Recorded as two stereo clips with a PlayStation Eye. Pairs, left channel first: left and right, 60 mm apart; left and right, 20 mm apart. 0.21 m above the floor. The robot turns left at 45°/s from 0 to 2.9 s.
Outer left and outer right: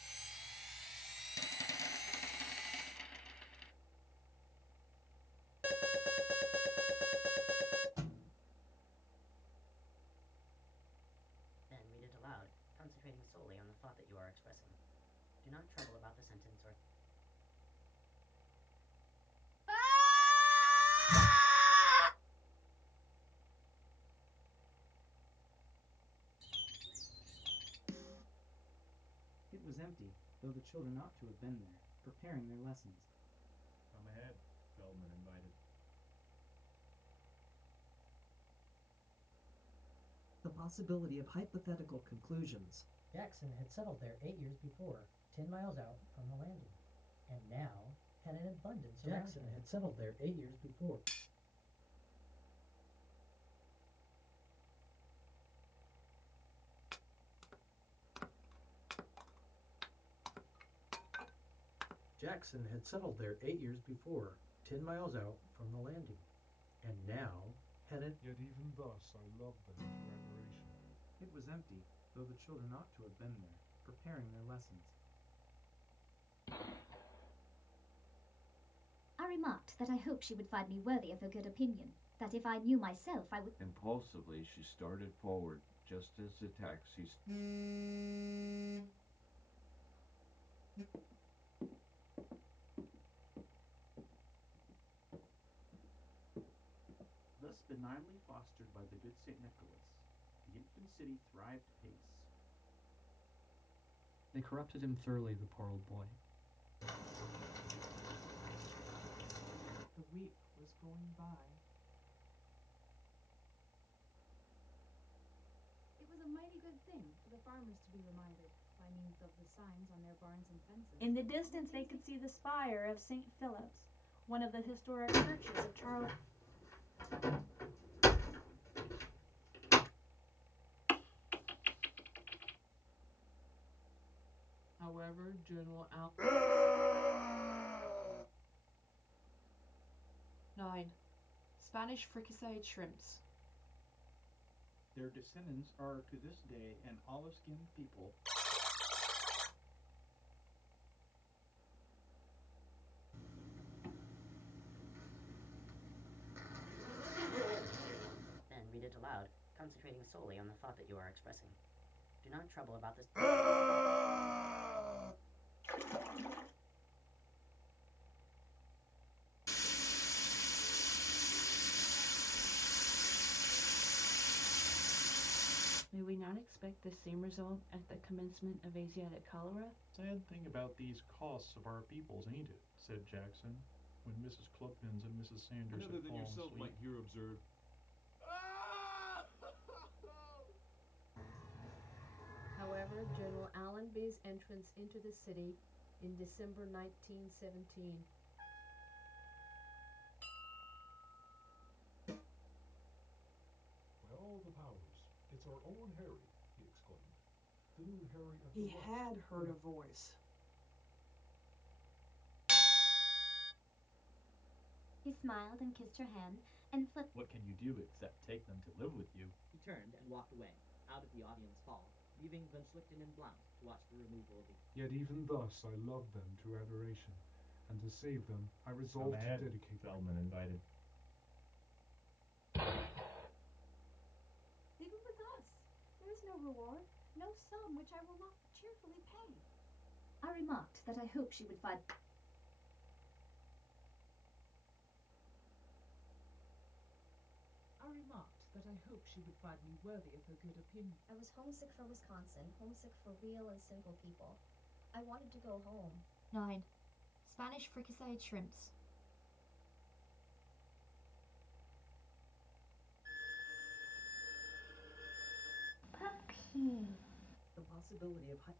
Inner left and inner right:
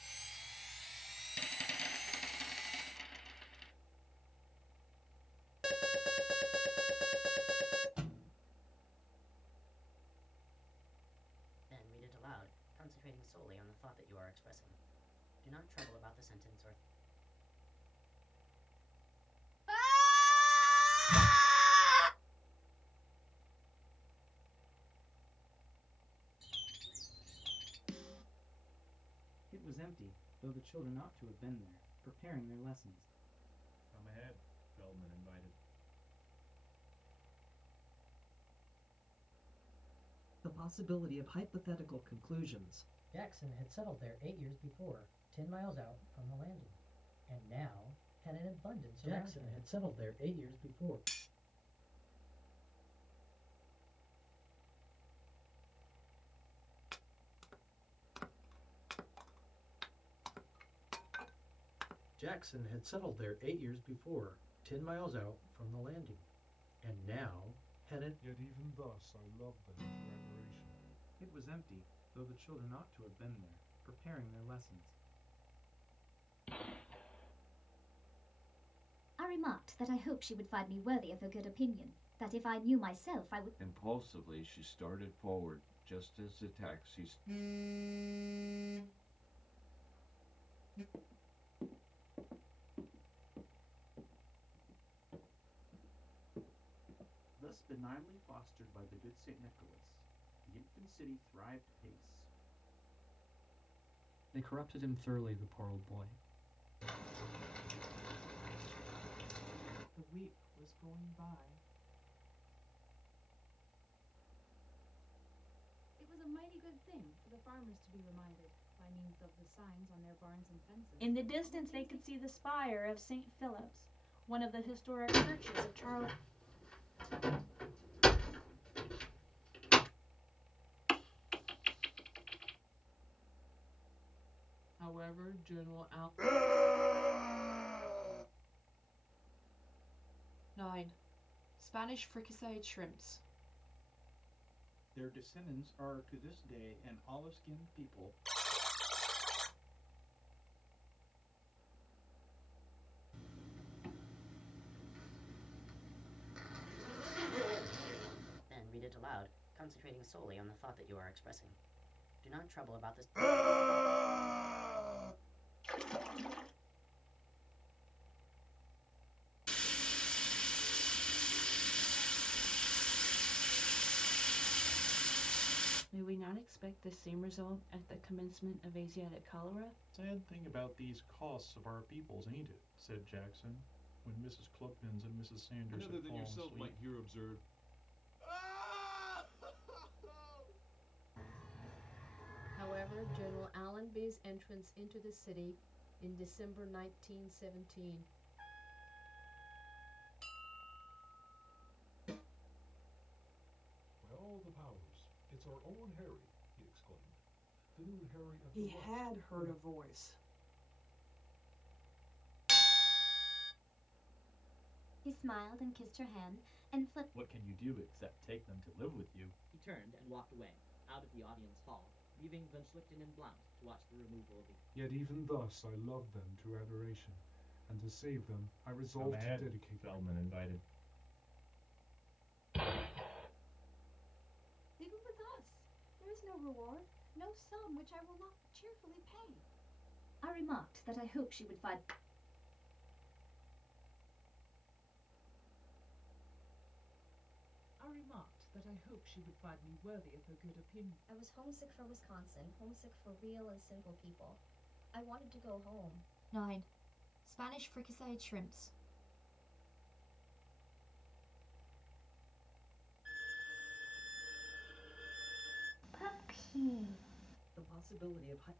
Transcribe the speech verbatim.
Then read it aloud, concentrating solely on the thought that you are expressing. Do not trouble about the sentence or... It was empty, though the children ought to have been there, preparing their lessons. Come ahead, Feldman invited. The possibility of hypothetical conclusions. Jackson had settled there eight years before, ten miles out from the landing, and now had an abundance around him. Jackson had settled there eight years before. Jackson had settled there eight years before, ten miles out from the landing, and now had it... Yet even thus I loved them to admiration. It was empty, though the children ought to have been there, preparing their lessons. I remarked that I hoped she would find me worthy of her good opinion, that if I knew myself I would... Impulsively she started forward, just as the taxi... Thus benignly fostered by the good Saint Nicholas, the infant city thrived apace. They corrupted him thoroughly, the poor old boy. The week was going by. It was a mighty good thing for the farmers to be reminded, by means of the signs on their barns and fences. In the distance they could see the spire of Saint Philip's, one of the historic churches of Charles... However, General Al... nine. Spanish fricasseed shrimps. Their descendants are to this day an olive-skinned people. Then read it aloud, concentrating solely on the thought that you are expressing. Do not trouble about this... May we not expect the same result at the commencement of Asiatic cholera? Sad thing about these costs of our peoples, ain't it? Said Jackson, when Missus Cluckmans and Missus Sanders Another had fallen asleep. Another than yourself might hear observed. However, General Allenby's entrance into the city in December nineteen seventeen. By all the powers, it's our own Harry, he exclaimed. The new Harry of the He Rock. Had heard a voice. He smiled and kissed her hand and flipped. What can you do except take them to live with you? He turned and walked away, out of the audience hall, leaving Van Swichten and Blount to watch the removal of the... Yet even thus I loved them to adoration, and to save them I resolved to dedicate... Feldman invited. Leave it with us. There is no reward, no sum which I will not cheerfully pay. I remarked that I hoped she would find... I remarked that I hoped she would find me worthy of her good opinion. I was homesick for Wisconsin, homesick for real and simple people. I wanted to go home. nine. Spanish fricasseed shrimps. Puppy. The possibility of...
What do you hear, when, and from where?
1.4 s a rattle: 85° left, 0.9 m; by 3.7 s 20° left, 0.9 m
5.6 s an alarm: 30° right (ahead or behind), 1.7 m
8.0 s a thud: 55° right (ahead or behind), 3 m
11.7 s a man speaking: 25° left (ahead or behind), 1.7 m
15.8 s dishes clattering: 70° right (ahead or behind), 2.5 m
19.7 s a shout: 25° right (ahead or behind), 1.5 m
21.1 s chopping: 80° right, 1.3 m
26.4 s a bird: 10° right (ahead or behind), 1.5 m
27.9 s a snare drum: 45° right (ahead or behind), 0.6 m
29.5 s a man speaking: 60° right (ahead or behind), 3 m
33.9 s a man speaking: 50° right (ahead or behind), 2.5 m
40.4 s a man speaking: 55° right (ahead or behind), 2.5 m
43.1 s a man speaking: 45° right (ahead or behind), 4 m
49.0 s a man speaking: 45° right (ahead or behind), 3.5 m
51.1 s cutlery clinking: 15° left (ahead or behind), 0.6 m
56.9 s chopping: 5° right (ahead or behind), 0.5 m
62.2 s a man speaking: 40° right (ahead or behind), 1.7 m
68.2 s a man speaking: 10° right (ahead or behind), 1.0 m
69.8 s a guitar: 55° left (ahead or behind), 1.0 m
71.2 s a man speaking: 50° right (ahead or behind), 2.5 m
76.5 s a gunshot: 75° left (ahead or behind), 0.9 m
79.2 s a woman speaking: 15° right (ahead or behind), 1.2 m
83.6 s a man speaking: 30° left (ahead or behind), 1.1 m
87.3 s a phone buzzing: 60° right (ahead or behind), 2.5 m
90.9 s footsteps: centre (ahead or behind), 0.8 m; by 97.1 s 65° right (ahead or behind), 3.5 m
97.4 s a man speaking: 10° right (ahead or behind), 1.4 m
104.3 s a man speaking: 10° right (ahead or behind), 1.3 m
106.8 s frying: 65° left (ahead or behind), 2.0 m
110.0 s a woman speaking: 35° right (ahead or behind), 2.5 m
116.0 s a woman speaking: 45° right (ahead or behind), 3 m
121.0 s a woman speaking: 40° left (ahead or behind), 1.4 m
125.1 s a door slam: 60° left (ahead or behind), 1.9 m
130.9 s a crack: 35° left (ahead or behind), 0.7 m
134.8 s a woman speaking: 30° right (ahead or behind), 2.5 m
136.2 s a shout: 25° left (ahead or behind), 1.1 m
140.6 s a woman speaking: 35° left (ahead or behind), 1.9 m
144.9 s a man speaking: 30° left (ahead or behind), 1.7 m
148.2 s a buzzer: 15° left (ahead or behind), 1.0 m
153.1 s a zipper: 40° right (ahead or behind), 3 m
158.5 s a man speaking: 30° right (ahead or behind), 1.1 m
163.2 s a shout: 10° right (ahead or behind), 1.2 m
165.6 s a splash: 40° left (ahead or behind), 1.3 m
169.5 s frying: 60° left (ahead or behind), 1.5 m
175.9 s a woman speaking: 20° right (ahead or behind), 1.3 m
179.9 s a man speaking: 20° right (ahead or behind), 1.2 m
185.7 s a man speaking: 35° left (ahead or behind), 2.0 m
188.2 s crying: 25° left (ahead or behind), 1.1 m
191.2 s a bell: 60° left (ahead or behind), 2.5 m
192.6 s a woman speaking: 30° right (ahead or behind), 1.2 m
198.4 s a trumpet: 60° right (ahead or behind), 1.2 m
200.2 s a bell: 25° left (ahead or behind), 0.8 m
202.1 s a snare drum: 50° right (ahead or behind), 3.5 m
204.0 s a man speaking: 50° right (ahead or behind), 4 m
208.5 s a woman speaking: 5° left (ahead or behind), 1.6 m
212.5 s a bell: 15° right (ahead or behind), 0.7 m
215.1 s a woman speaking: 20° left (ahead or behind), 1.5 m
217.1 s a man speaking: 15° left (ahead or behind), 1.3 m
219.5 s a man speaking: 35° right (ahead or behind), 3.5 m
224.8 s a man speaking: 20° right (ahead or behind), 1.5 m
229.0 s a man speaking: 55° right (ahead or behind), 4 m
232.5 s a gunshot: 50° right (ahead or behind), 4 m
234.8 s a woman speaking: 40° left (ahead or behind), 1.7 m
240.2 s a woman speaking: 40° left (ahead or behind), 1.4 m
241.9 s a clap: 60° right (ahead or behind), 3.5 m
247.8 s a woman speaking: 40° right (ahead or behind), 3.5 m
251.1 s a woman speaking: 40° right (ahead or behind), 4 m
256.3 s a woman speaking: 25° left (ahead or behind), 1.5 m
263.1 s a violin: 55° right (ahead or behind), 3 m
265.8 s a child speaking: 25° left (ahead or behind), 0.6 m
267.6 s a man speaking: 45° left (ahead or behind), 2 m